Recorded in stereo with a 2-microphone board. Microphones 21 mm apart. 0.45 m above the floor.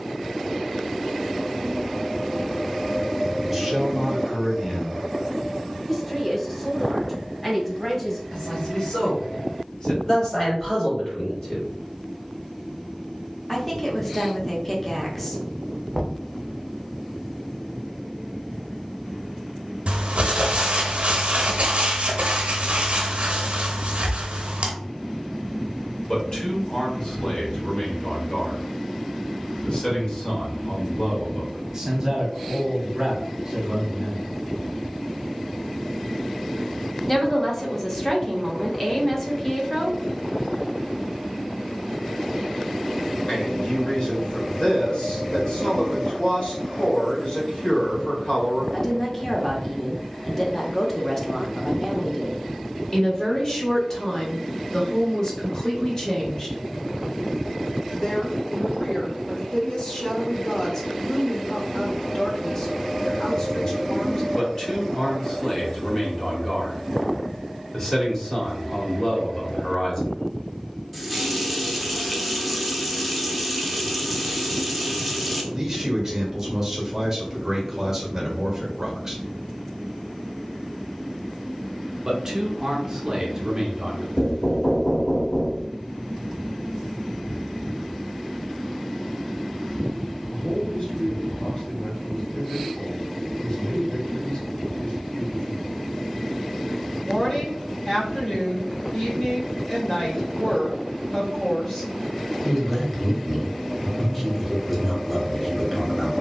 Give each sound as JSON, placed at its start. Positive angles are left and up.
{"t": 3.4, "sound": "a man speaking", "side_deg": -5, "distance_m": 1.3}
{"t": 5.8, "sound": "a woman speaking", "side_deg": 15, "distance_m": 1.6}
{"t": 8.3, "sound": "a man speaking", "side_deg": 40, "distance_m": 1.0}
{"t": 10.1, "sound": "a man speaking", "side_deg": 30, "distance_m": 1.8}
{"t": 13.5, "sound": "a woman speaking", "side_deg": 10, "distance_m": 0.8}
{"t": 15.9, "sound": "knocking", "side_deg": 15, "distance_m": 0.5}
{"t": 19.9, "sound": "crumpling", "side_deg": -80, "distance_m": 0.6}
{"t": 26.1, "sound": "a man speaking", "side_deg": 50, "distance_m": 1.6}
{"t": 31.7, "sound": "a man speaking", "side_deg": -25, "distance_m": 0.9}
{"t": 37.1, "sound": "a woman speaking", "side_deg": 20, "distance_m": 0.7}
{"t": 43.3, "sound": "a man speaking", "side_deg": 55, "distance_m": 1.6}
{"t": 48.7, "sound": "a woman speaking", "side_deg": 20, "distance_m": 0.7}
{"t": 52.9, "sound": "a woman speaking", "side_deg": 35, "distance_m": 1.2}
{"t": 58.0, "sound": "a woman speaking", "side_deg": 35, "distance_m": 1.0}
{"t": 64.4, "sound": "a man speaking", "side_deg": 30, "distance_m": 1.4}
{"t": 70.9, "sound": "a running tap", "side_deg": 5, "distance_m": 0.6}
{"t": 75.5, "sound": "a man speaking", "side_deg": -20, "distance_m": 1.4}
{"t": 82.0, "sound": "a man speaking", "side_deg": -25, "distance_m": 0.8}
{"t": 84.2, "sound": "knocking", "side_deg": 40, "distance_m": 1.3}
{"t": 90.3, "sound": "a man speaking", "side_deg": 60, "distance_m": 1.7}
{"t": 97.0, "sound": "a woman speaking", "side_deg": 30, "distance_m": 1.7}
{"t": 102.4, "sound": "a man speaking", "side_deg": 15, "distance_m": 1.4}